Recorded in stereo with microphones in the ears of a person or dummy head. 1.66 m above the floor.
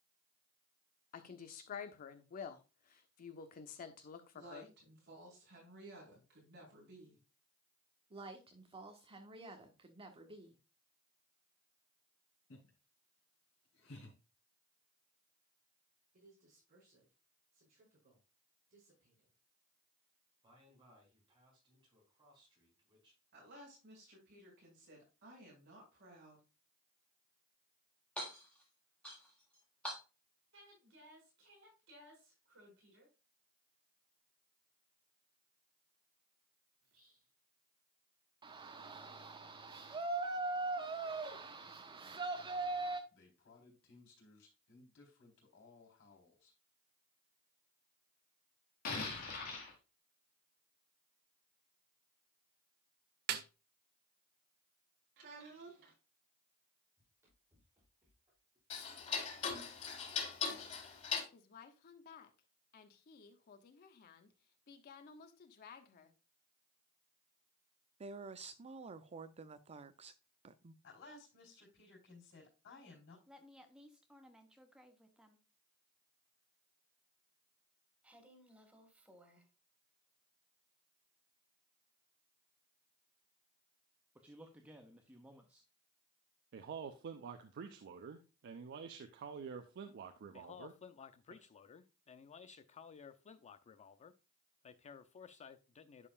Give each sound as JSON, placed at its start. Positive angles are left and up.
{"t": 1.1, "sound": "a woman speaking", "side_deg": 55, "distance_m": 1.1}
{"t": 4.3, "sound": "a woman speaking", "side_deg": -60, "distance_m": 4.5}
{"t": 8.1, "sound": "a woman speaking", "side_deg": -30, "distance_m": 1.4}
{"t": 12.5, "sound": "laughter", "side_deg": 85, "distance_m": 4.5}
{"t": 16.1, "sound": "a man speaking", "side_deg": -50, "distance_m": 5.5}
{"t": 20.4, "sound": "a man speaking", "side_deg": -25, "distance_m": 3.5}
{"t": 23.3, "sound": "a woman speaking", "side_deg": -55, "distance_m": 5.5}
{"t": 28.2, "sound": "hammering", "side_deg": 5, "distance_m": 3.0}
{"t": 30.5, "sound": "a woman speaking", "side_deg": -70, "distance_m": 5.5}
{"t": 36.8, "sound": "whispering", "side_deg": -80, "distance_m": 5.5}
{"t": 38.4, "sound": "a shout", "side_deg": -25, "distance_m": 1.0}
{"t": 43.1, "sound": "a man speaking", "side_deg": 75, "distance_m": 4.0}
{"t": 48.9, "sound": "an explosion", "side_deg": 50, "distance_m": 1.8}
{"t": 53.3, "sound": "a snare drum", "side_deg": -60, "distance_m": 0.5}
{"t": 55.2, "sound": "a child speaking", "side_deg": -60, "distance_m": 1.6}
{"t": 57.0, "sound": "running footsteps", "side_deg": -15, "distance_m": 4.5}
{"t": 58.7, "sound": "ticking", "side_deg": 40, "distance_m": 4.0}
{"t": 61.3, "sound": "a woman speaking", "side_deg": 55, "distance_m": 1.4}
{"t": 68.0, "sound": "a woman speaking", "side_deg": -35, "distance_m": 0.5}
{"t": 70.8, "sound": "a woman speaking", "side_deg": 80, "distance_m": 4.0}
{"t": 73.3, "sound": "a woman speaking", "side_deg": 0, "distance_m": 0.9}
{"t": 78.0, "sound": "a woman speaking", "side_deg": -10, "distance_m": 1.7}
{"t": 84.2, "sound": "a man speaking", "side_deg": -5, "distance_m": 0.5}
{"t": 86.5, "sound": "a man speaking", "side_deg": -55, "distance_m": 0.5}
{"t": 90.3, "sound": "a man speaking", "side_deg": 40, "distance_m": 0.6}